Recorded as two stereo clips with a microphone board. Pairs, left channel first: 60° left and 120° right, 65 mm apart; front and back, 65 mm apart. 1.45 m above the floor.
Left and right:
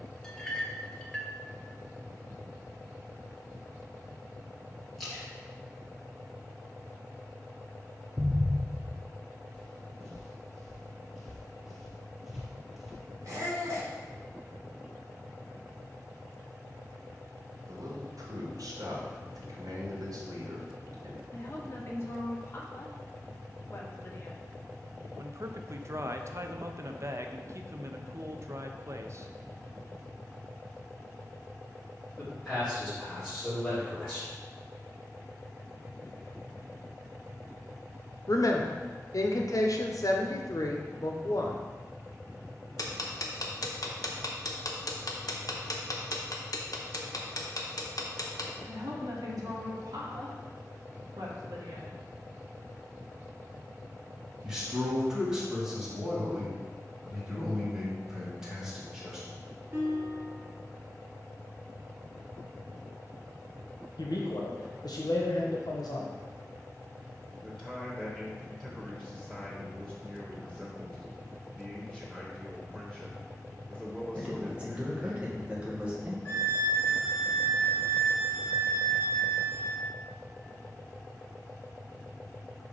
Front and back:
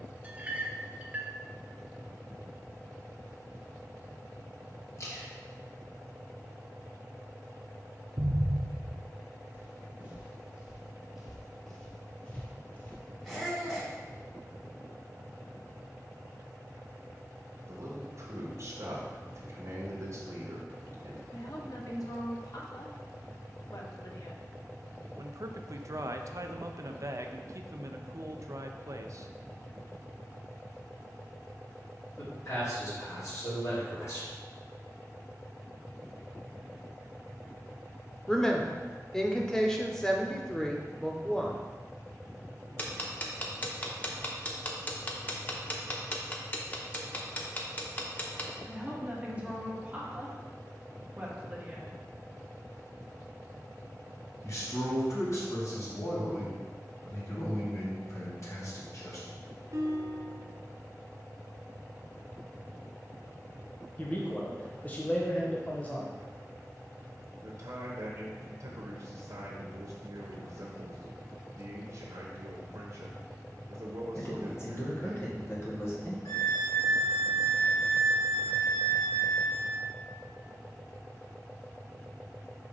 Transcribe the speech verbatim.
Stuck at the command of its leader. I hope nothing's wrong with Papa. What, Lydia? When perfectly dry, tie them up in a bag and keep them in a cool, dry place. The past is past, so let it rest. Remember, Incantation seventy-three, Book one. He strove to express us loyally, but he could only make fantastic gestures. He recoiled, but she laid her hand upon his arm. The time that in contemporary society most nearly resembles the ancient ideal of friendship is a well-assorted theory.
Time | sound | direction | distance
0.2 | a clink | 135° left | 0.7 m
5.0 | a splash | 25° right | 2.5 m
8.2 | an explosion | 155° left | 0.7 m
9.5 | footsteps | 145° left | 1.7 m
13.2 | a squeak | 90° right | 2 m
17.7 | a man speaking | 140° right | 1.5 m
21.3 | a woman speaking | 10° left | 1.1 m
25.2 | a man speaking | 155° right | 0.5 m
32.2 | a man speaking | 20° right | 2.5 m
38.3 | a woman speaking | 80° left | 0.8 m
42.8 | ticking | 60° left | 0.8 m
48.6 | a woman speaking | 110° right | 1.4 m
54.4 | a man speaking | 35° right | 2.5 m
59.7 | a guitar | 160° right | 1.7 m
64.0 | a man speaking | 65° left | 0.9 m
67.4 | a man speaking | 155° left | 1.0 m
74.2 | a man speaking | 50° right | 1.6 m
76.2 | a violin | 5° right | 3 m